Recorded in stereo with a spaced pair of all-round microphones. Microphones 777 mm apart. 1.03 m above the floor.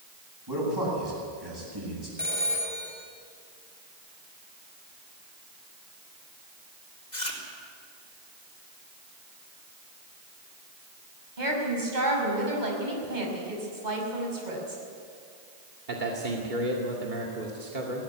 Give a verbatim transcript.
Where the party is? Asked Gideon Spilett. Hair can starve and wither like any plant that gets its life from its roots. At that same period, North America was discovered.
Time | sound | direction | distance
0.5 | a man speaking | 30° right (ahead or behind) | 9.5 m
2.2 | a phone ringing | 10° right (ahead or behind) | 5 m
7.1 | chewing | 60° left (ahead or behind) | 4 m
11.4 | a woman speaking | 65° right (ahead or behind) | 6 m
15.9 | a man speaking | 75° right (ahead or behind) | 2.5 m